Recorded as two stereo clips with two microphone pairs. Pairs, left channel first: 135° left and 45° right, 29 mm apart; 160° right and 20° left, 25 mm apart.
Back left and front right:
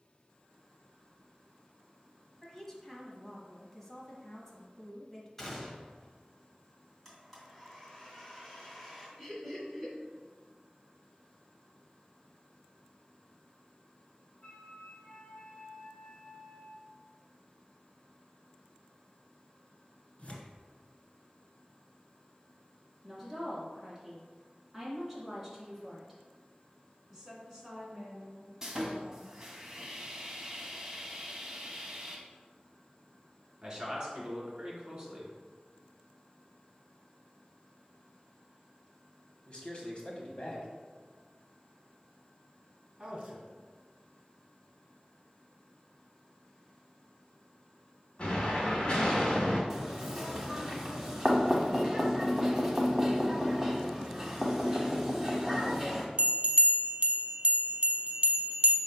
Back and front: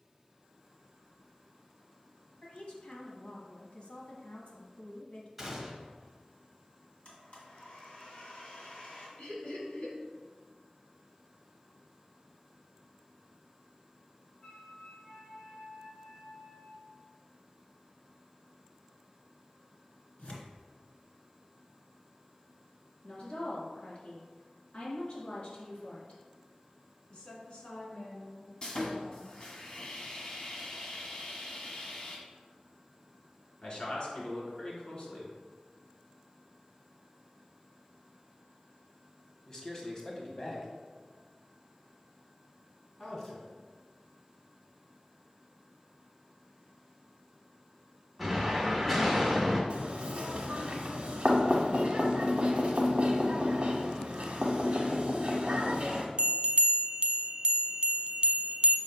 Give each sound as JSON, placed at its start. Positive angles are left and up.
{"t": 2.4, "sound": "a woman speaking", "azimuth_deg": -150, "distance_m": 1.4}
{"t": 5.4, "sound": "a gunshot", "azimuth_deg": 70, "distance_m": 1.1}
{"t": 7.0, "sound": "a blender", "azimuth_deg": -140, "distance_m": 2.0}
{"t": 9.2, "sound": "laughter", "azimuth_deg": -140, "distance_m": 2.0}
{"t": 14.4, "sound": "a flute", "azimuth_deg": 145, "distance_m": 1.6}
{"t": 20.2, "sound": "tearing paper", "azimuth_deg": 180, "distance_m": 1.5}
{"t": 23.0, "sound": "a woman speaking", "azimuth_deg": -130, "distance_m": 2.5}
{"t": 27.1, "sound": "a woman speaking", "azimuth_deg": -120, "distance_m": 2.5}
{"t": 28.6, "sound": "sawing", "azimuth_deg": -110, "distance_m": 1.1}
{"t": 33.6, "sound": "a man speaking", "azimuth_deg": -105, "distance_m": 2.0}
{"t": 39.5, "sound": "a man speaking", "azimuth_deg": 145, "distance_m": 1.5}
{"t": 43.0, "sound": "a man speaking", "azimuth_deg": -95, "distance_m": 2.0}
{"t": 48.2, "sound": "an explosion", "azimuth_deg": 110, "distance_m": 1.6}
{"t": 49.7, "sound": "knocking", "azimuth_deg": 30, "distance_m": 1.1}
{"t": 56.2, "sound": "a bell", "azimuth_deg": -15, "distance_m": 0.5}